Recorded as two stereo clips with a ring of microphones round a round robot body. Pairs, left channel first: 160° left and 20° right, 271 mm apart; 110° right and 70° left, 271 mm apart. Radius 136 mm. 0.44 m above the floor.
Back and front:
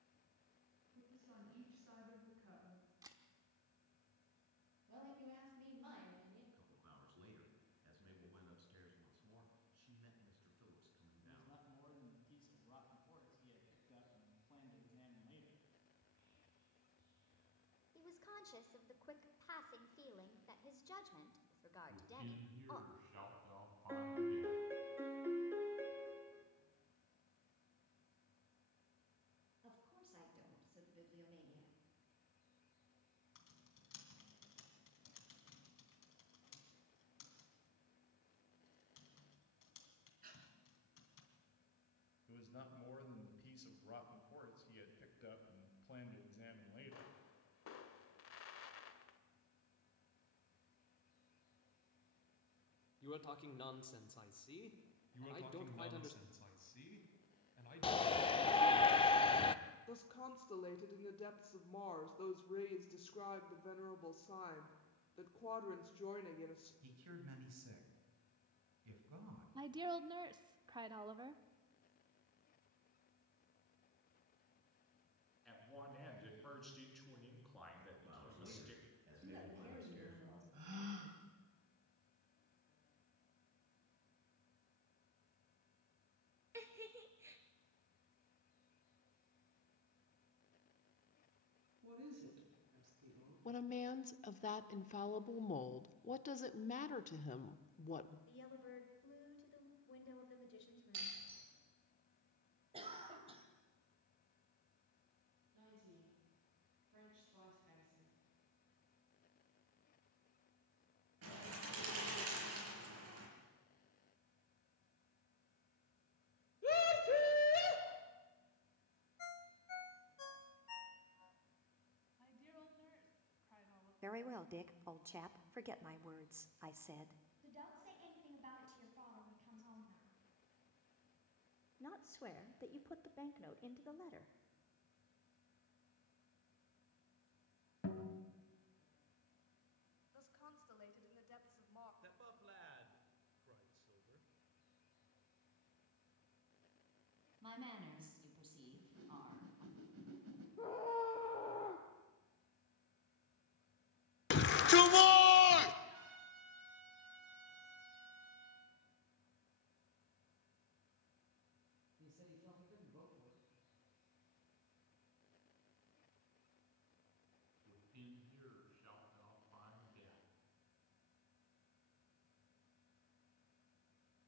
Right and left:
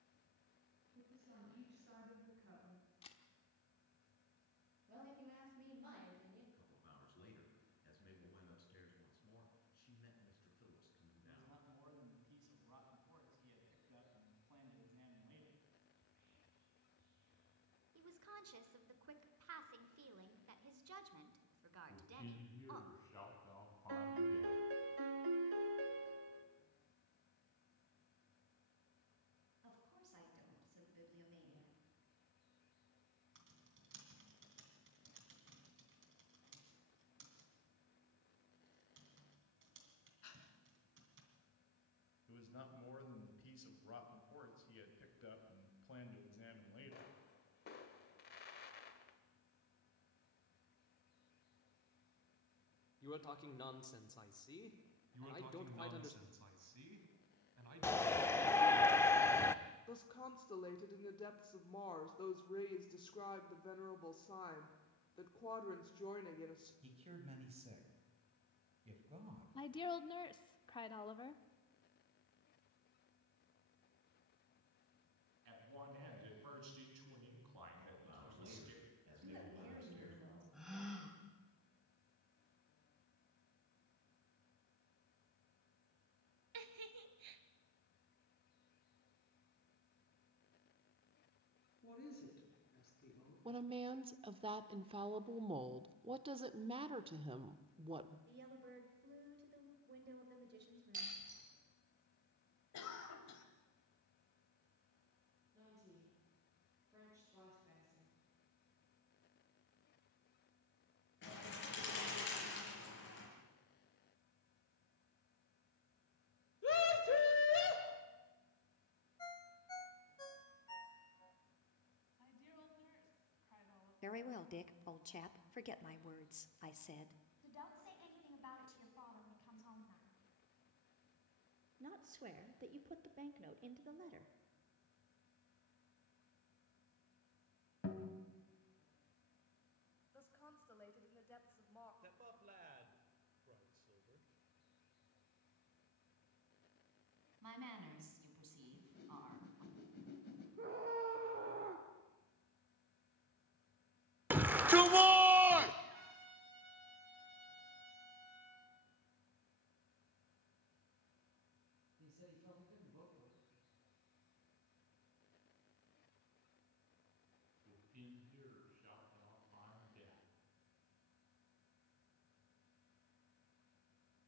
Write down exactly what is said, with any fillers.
Put this on each side of the cover. Well, if you ask me, my opinion. A couple of hours later, as Mabel went upstairs once more, she met Mister Phillips coming down. There's nothing more than a piece of rotten quartz he had picked up and planted his hand in Mabel. He was conscious of the quick passing feeling that his judgment, with regard to Denny, oh. Shot down fine again. Of course I don't, said the bibliomaniac. It was not more than the piece of rotten quartz he had picked up and planned to examine later. You are talking nonsense, I see. You and I don't quite understand. I see. And I don't Thus constellated in the depths of Mars, those rays describe the venerable sign that quadrants joining in a... He cured many sick. If God... My dear old nurse, cried Oliver. At one end, it merged into an incline that became a stair. As they went upstairs. What is it? asked Kate Holmes. When a man's of that infallible mold, what does it matter to him what... The yellow bird flew to the window of the magician's room. nineteen. French Trois Fancy. Very well, Dick, old chap. Forget my words, I said. So don't say anything about it to your father when he comes home tonight. Not swear that you put the banknote into the letter. Thus constellated in the depths of Mars. Step up, lad, cried Silver. My manners, you perceive, are... He said he felt he couldn't vote for it. Fifteen years shalt thou find death.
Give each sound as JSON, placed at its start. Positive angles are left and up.
{"t": 0.9, "sound": "a woman speaking", "azimuth_deg": 10, "distance_m": 4.0}
{"t": 3.0, "sound": "a camera shutter", "azimuth_deg": -80, "distance_m": 1.3}
{"t": 4.9, "sound": "a woman speaking", "azimuth_deg": 10, "distance_m": 10.0}
{"t": 6.5, "sound": "a man speaking", "azimuth_deg": -55, "distance_m": 6.0}
{"t": 11.2, "sound": "a man speaking", "azimuth_deg": 85, "distance_m": 4.0}
{"t": 15.9, "sound": "whispering", "azimuth_deg": 10, "distance_m": 6.5}
{"t": 17.9, "sound": "a woman speaking", "azimuth_deg": 80, "distance_m": 1.6}
{"t": 21.9, "sound": "a man speaking", "azimuth_deg": -35, "distance_m": 3.0}
{"t": 23.9, "sound": "a piano", "azimuth_deg": 60, "distance_m": 1.3}
{"t": 29.6, "sound": "a woman speaking", "azimuth_deg": 50, "distance_m": 6.5}
{"t": 33.4, "sound": "typing on a keyboard", "azimuth_deg": 115, "distance_m": 3.0}
{"t": 40.2, "sound": "breathing", "azimuth_deg": -85, "distance_m": 2.5}
{"t": 42.3, "sound": "a man speaking", "azimuth_deg": -150, "distance_m": 3.0}
{"t": 46.9, "sound": "a pop", "azimuth_deg": -165, "distance_m": 1.2}
{"t": 53.0, "sound": "a man speaking", "azimuth_deg": -160, "distance_m": 1.4}
{"t": 55.1, "sound": "a man speaking", "azimuth_deg": 100, "distance_m": 3.0}
{"t": 57.8, "sound": "a shout", "azimuth_deg": -175, "distance_m": 0.8}
{"t": 59.9, "sound": "a woman speaking", "azimuth_deg": -160, "distance_m": 1.2}
{"t": 66.8, "sound": "a man speaking", "azimuth_deg": 0, "distance_m": 3.0}
{"t": 69.5, "sound": "a woman speaking", "azimuth_deg": -70, "distance_m": 0.7}
{"t": 75.5, "sound": "a man speaking", "azimuth_deg": 70, "distance_m": 4.5}
{"t": 77.8, "sound": "a man speaking", "azimuth_deg": 35, "distance_m": 9.5}
{"t": 79.2, "sound": "a woman speaking", "azimuth_deg": 45, "distance_m": 8.0}
{"t": 80.5, "sound": "a gasp", "azimuth_deg": -20, "distance_m": 3.0}
{"t": 86.5, "sound": "a giggle", "azimuth_deg": 60, "distance_m": 1.2}
{"t": 91.8, "sound": "a woman speaking", "azimuth_deg": -55, "distance_m": 6.5}
{"t": 93.5, "sound": "a woman speaking", "azimuth_deg": 120, "distance_m": 0.8}
{"t": 98.3, "sound": "a woman speaking", "azimuth_deg": 115, "distance_m": 2.5}
{"t": 100.9, "sound": "breaking glass", "azimuth_deg": 5, "distance_m": 8.5}
{"t": 102.7, "sound": "a cough", "azimuth_deg": -90, "distance_m": 2.5}
{"t": 105.5, "sound": "a woman speaking", "azimuth_deg": -10, "distance_m": 8.0}
{"t": 111.2, "sound": "a bird", "azimuth_deg": -60, "distance_m": 5.5}
{"t": 116.6, "sound": "a scream", "azimuth_deg": -150, "distance_m": 2.0}
{"t": 119.2, "sound": "a ringtone", "azimuth_deg": 175, "distance_m": 1.9}
{"t": 122.2, "sound": "a woman speaking", "azimuth_deg": -115, "distance_m": 4.0}
{"t": 124.0, "sound": "a woman speaking", "azimuth_deg": -95, "distance_m": 0.9}
{"t": 127.4, "sound": "a woman speaking", "azimuth_deg": -85, "distance_m": 3.0}
{"t": 131.8, "sound": "a woman speaking", "azimuth_deg": 85, "distance_m": 1.0}
{"t": 137.8, "sound": "a guitar", "azimuth_deg": -155, "distance_m": 2.5}
{"t": 140.1, "sound": "a woman speaking", "azimuth_deg": 165, "distance_m": 2.5}
{"t": 142.0, "sound": "a man speaking", "azimuth_deg": 15, "distance_m": 1.8}
{"t": 147.4, "sound": "a woman speaking", "azimuth_deg": 50, "distance_m": 3.5}
{"t": 148.7, "sound": "a whoosh", "azimuth_deg": -60, "distance_m": 2.0}
{"t": 150.6, "sound": "a scream", "azimuth_deg": 95, "distance_m": 1.3}
{"t": 154.3, "sound": "a shout", "azimuth_deg": 150, "distance_m": 0.9}
{"t": 155.8, "sound": "a trumpet", "azimuth_deg": 15, "distance_m": 6.0}
{"t": 162.0, "sound": "a man speaking", "azimuth_deg": 25, "distance_m": 10.0}
{"t": 167.7, "sound": "a man speaking", "azimuth_deg": 5, "distance_m": 5.5}